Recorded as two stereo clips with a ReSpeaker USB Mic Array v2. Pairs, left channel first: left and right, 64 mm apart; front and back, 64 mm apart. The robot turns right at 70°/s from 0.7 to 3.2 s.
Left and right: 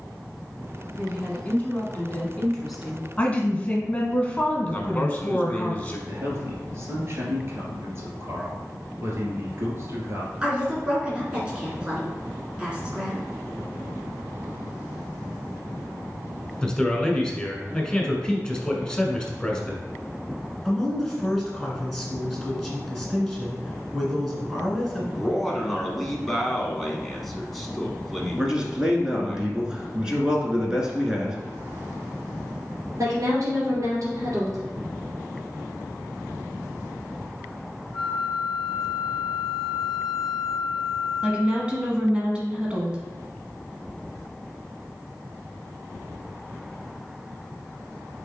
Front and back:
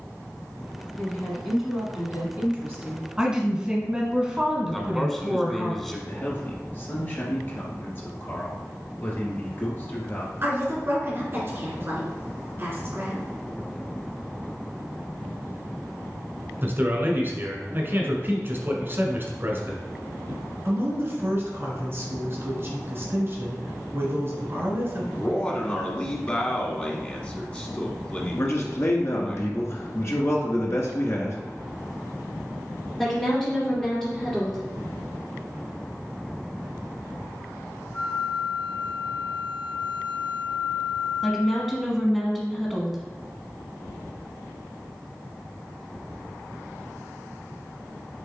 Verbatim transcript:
It had interrupted an interesting. I didn't think men were fond of A putting parcel poor is known as hearts. The healthy, sunshiny countenance of Carl, letting the ghost of God. Are you so broken up that you can't play? asks Greta. Since there are ladies here, I can't repeat just what you said, Mister President. Among the first conference schools to achieve distinction were those of Arliss and Broad in our lead bow, I answered, still clinging. We're just late now, my people, but you're welcome to the best we have. Like mountain over mountain huddled. Like mountain over mountain huddled.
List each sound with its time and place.
1.0 s a woman speaking: 55° left, 1.3 m; by 3.1 s 155° right, 1.3 m
3.2 s a woman speaking: 120° left, 1.4 m
4.7 s a man speaking: 80° left, 1.1 m
6.1 s a man speaking: 50° right, 2 m
10.4 s a woman speaking: 155° right, 2 m
16.6 s a man speaking: 165° left, 1.3 m
20.6 s a woman speaking: straight behind, 2 m
25.1 s a man speaking: 10° left, 1.3 m
28.4 s a man speaking: 15° right, 1.5 m
33.0 s a woman speaking: 85° right, 2.5 m
37.9 s a flute: straight ahead, 3 m
41.2 s a woman speaking: 85° right, 1.2 m